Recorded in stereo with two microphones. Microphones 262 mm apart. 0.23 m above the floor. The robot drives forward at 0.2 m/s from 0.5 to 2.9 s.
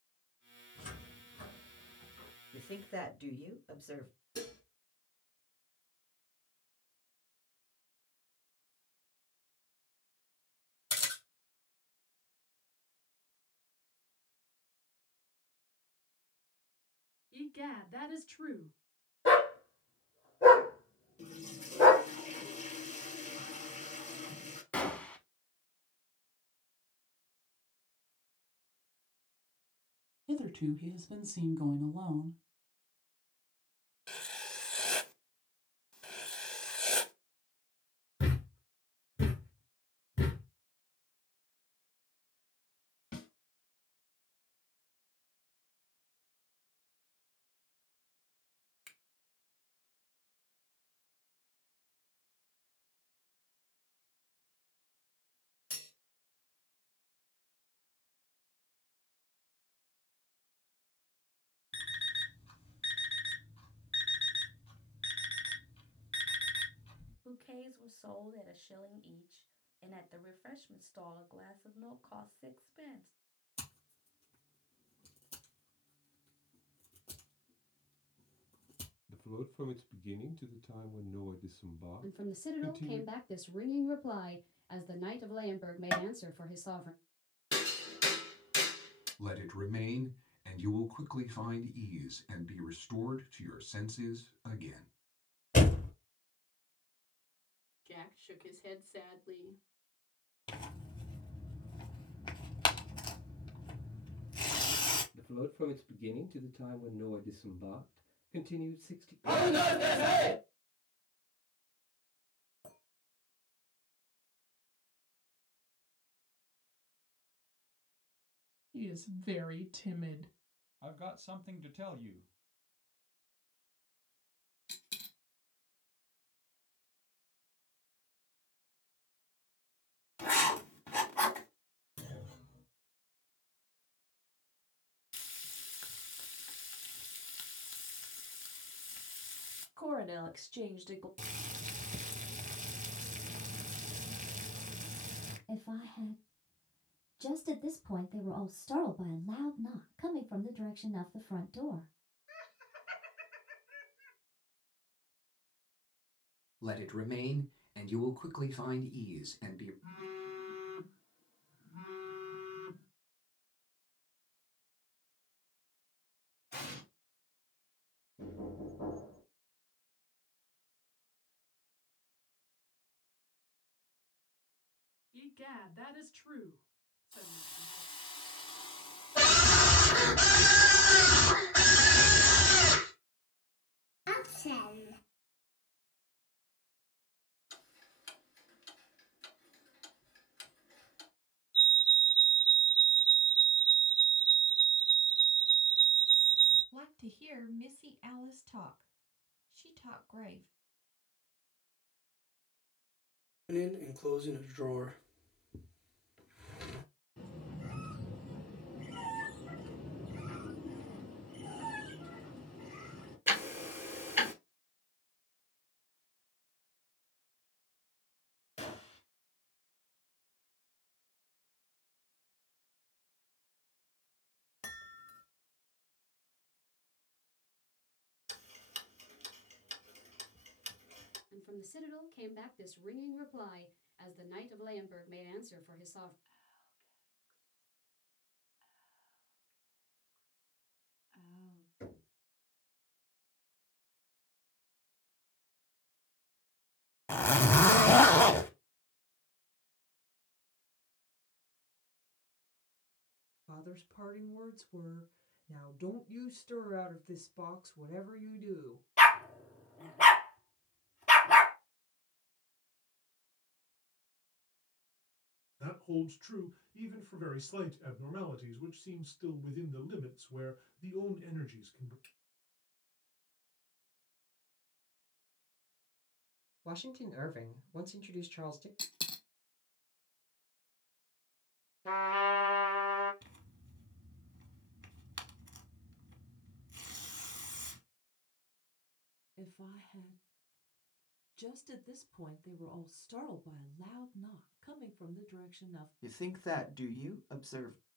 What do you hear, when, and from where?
0.8 s a cupboard door: 30° left (ahead or behind), 2.5 m; by 2.3 s 35° left (ahead or behind), 2 m
2.5 s a woman speaking: 50° left (ahead or behind), 3.5 m
4.3 s dishes clattering: 15° left (ahead or behind), 1.4 m
10.9 s a camera shutter: 70° left (ahead or behind), 2.5 m
17.3 s a woman speaking: 40° left (ahead or behind), 1.7 m
19.2 s a dog barking: 50° left (ahead or behind), 2.5 m
21.2 s a toilet flushing: 30° left (ahead or behind), 0.6 m
24.7 s a gunshot: 5° left (ahead or behind), 0.6 m
30.3 s a woman speaking: 20° right (ahead or behind), 1.3 m
34.1 s writing: 5° left (ahead or behind), 0.5 m
38.2 s a thud: 50° left (ahead or behind), 1.9 m
43.1 s a snare drum: 35° left (ahead or behind), 2 m
48.9 s a finger snap: centre (ahead or behind), 1.2 m
55.7 s cutlery clinking: 30° left (ahead or behind), 1.7 m
61.7 s an alarm clock: 25° left (ahead or behind), 1.2 m
67.2 s a woman speaking: 5° right (ahead or behind), 1.3 m
73.6 s scissors: 25° left (ahead or behind), 4 m
79.1 s a man speaking: 15° left (ahead or behind), 1.9 m
82.0 s a woman speaking: 20° left (ahead or behind), 1.0 m
85.9 s tapping: 5° left (ahead or behind), 1.6 m
87.5 s hammering: 55° left (ahead or behind), 1.4 m
89.2 s a man speaking: 25° left (ahead or behind), 2 m
95.5 s a door slam: 30° left (ahead or behind), 1.0 m
97.8 s a woman speaking: 45° left (ahead or behind), 2 m
100.5 s tearing paper: 20° left (ahead or behind), 0.9 m
105.1 s a man speaking: 35° left (ahead or behind), 3 m
109.2 s a shout: 40° left (ahead or behind), 3.5 m
112.6 s a clink: 60° left (ahead or behind), 3 m
118.7 s a woman speaking: 20° right (ahead or behind), 1.2 m
120.8 s a man speaking: 25° right (ahead or behind), 1.0 m
124.7 s a dropped coin: 45° left (ahead or behind), 1.0 m
130.2 s writing: 10° left (ahead or behind), 2 m
132.0 s a clunk: 30° left (ahead or behind), 3 m
135.1 s frying: 55° left (ahead or behind), 0.6 m
139.8 s a woman speaking: 15° right (ahead or behind), 1.1 m
141.2 s boiling: 30° right (ahead or behind), 0.6 m
145.5 s a woman speaking: 15° left (ahead or behind), 1.3 m
152.3 s laughter: 60° left (ahead or behind), 1.9 m
156.6 s a man speaking: 20° left (ahead or behind), 1.3 m
159.8 s a phone buzzing: 50° left (ahead or behind), 2.5 m
166.5 s an explosion: 40° left (ahead or behind), 2.5 m
168.2 s knocking: 35° left (ahead or behind), 4 m
175.1 s a woman speaking: 40° left (ahead or behind), 3.5 m
177.1 s a hiss: 20° left (ahead or behind), 0.8 m
179.2 s a scream: 5° left (ahead or behind), 2 m
184.1 s a child speaking: 40° left (ahead or behind), 0.8 m
187.5 s ticking: 50° left (ahead or behind), 1.3 m
191.5 s a fire alarm: 5° left (ahead or behind), 1.9 m
196.7 s a woman speaking: 25° right (ahead or behind), 1.0 m
203.5 s a drawer: 5° right (ahead or behind), 1.1 m
207.2 s a squeak: 35° left (ahead or behind), 2.5 m
213.3 s ticking: 10° right (ahead or behind), 1.1 m
218.6 s a gunshot: 25° left (ahead or behind), 0.9 m
224.6 s a chime: 80° left, 1.0 m
228.3 s ticking: 30° right (ahead or behind), 0.7 m
231.3 s a woman speaking: 45° left (ahead or behind), 1.7 m
236.2 s whispering: 30° left (ahead or behind), 2.5 m
241.8 s knocking: 50° left (ahead or behind), 3.5 m
247.1 s a zipper: 10° left (ahead or behind), 0.6 m
253.5 s a woman speaking: 35° left (ahead or behind), 1.6 m
259.0 s a dog barking: 30° left (ahead or behind), 1.4 m
265.6 s a man speaking: 50° left (ahead or behind), 2.5 m
272.0 s a finger snap: 40° left (ahead or behind), 4 m
276.6 s a man speaking: 40° left (ahead or behind), 1.9 m
278.8 s a dropped coin: 20° left (ahead or behind), 0.7 m
281.9 s a trumpet: 30° left (ahead or behind), 3.5 m
283.2 s tearing paper: 50° right (ahead or behind), 0.8 m
289.4 s a woman speaking: 40° left (ahead or behind), 1.8 m
296.0 s a woman speaking: 15° left (ahead or behind), 1.2 m